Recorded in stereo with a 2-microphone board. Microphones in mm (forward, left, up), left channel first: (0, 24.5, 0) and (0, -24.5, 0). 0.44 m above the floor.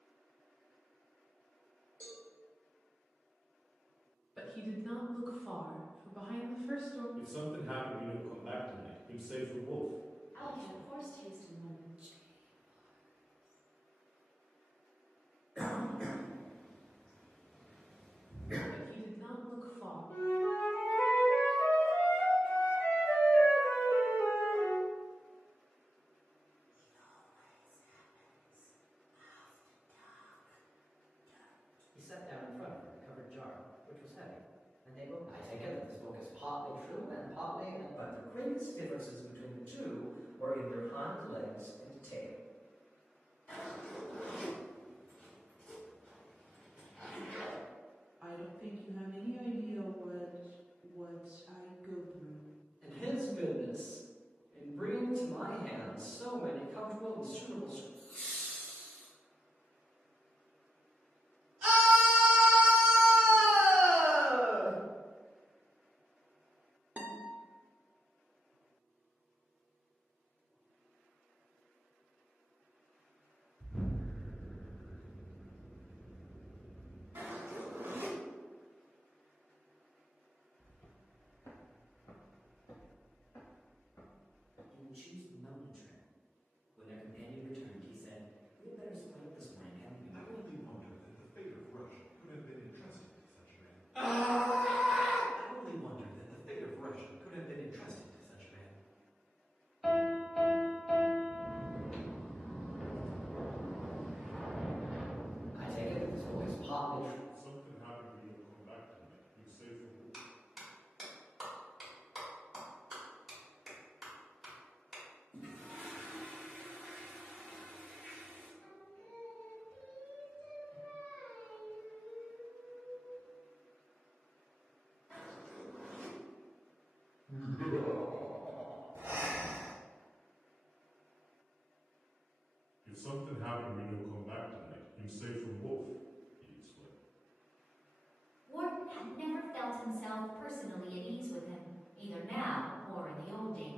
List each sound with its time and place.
2.0 s a cowbell: 25° left (ahead or behind), 1.5 m
4.4 s a woman speaking: centre (ahead or behind), 1.1 m
7.2 s a man speaking: 5° right (ahead or behind), 1.3 m
10.3 s a woman speaking: 45° left (ahead or behind), 1.2 m
12.0 s whispering: 25° right (ahead or behind), 0.8 m
15.6 s a cough: 15° left (ahead or behind), 2.0 m
18.7 s a woman speaking: 30° left (ahead or behind), 1.3 m
20.1 s a flute: 50° left (ahead or behind), 0.8 m
26.7 s whispering: 35° left (ahead or behind), 1.6 m
31.9 s a man speaking: 20° left (ahead or behind), 1.4 m
35.3 s a man speaking: 30° right (ahead or behind), 1.2 m
38.0 s a man speaking: 50° left (ahead or behind), 1.8 m
43.5 s a zipper: 35° left (ahead or behind), 1.9 m
48.2 s a woman speaking: 30° right (ahead or behind), 0.9 m
52.8 s a man speaking: 15° left (ahead or behind), 1.2 m
58.0 s laughter: 30° left (ahead or behind), 1.2 m
61.6 s a scream: 35° right (ahead or behind), 1.0 m
67.0 s a guitar: 30° right (ahead or behind), 0.6 m
73.6 s an explosion: 20° left (ahead or behind), 0.8 m
77.2 s a zipper: 50° right (ahead or behind), 0.8 m
80.6 s footsteps: 25° left (ahead or behind), 0.6 m; by 84.6 s 60° left (ahead or behind), 2.5 m
84.7 s a man speaking: 5° left (ahead or behind), 1.3 m
90.1 s a man speaking: 55° left (ahead or behind), 1.4 m
94.0 s a scream: centre (ahead or behind), 1.2 m
95.4 s a man speaking: 20° left (ahead or behind), 1.0 m
99.8 s a piano: 5° left (ahead or behind), 0.7 m
101.3 s snoring: 10° left (ahead or behind), 1.5 m
105.5 s a man speaking: 50° left (ahead or behind), 1.5 m
107.2 s a man speaking: 55° left (ahead or behind), 1.5 m
110.1 s a clap: centre (ahead or behind), 1.3 m
115.3 s a toilet flushing: 45° left (ahead or behind), 1.7 m
118.6 s singing: 30° left (ahead or behind), 1.3 m
125.1 s a zipper: 20° left (ahead or behind), 1.8 m
127.3 s laughter: 25° left (ahead or behind), 1.3 m
128.9 s breathing: 55° right (ahead or behind), 0.6 m
132.8 s a man speaking: 10° left (ahead or behind), 2.0 m
138.5 s a woman speaking: 25° left (ahead or behind), 1.3 m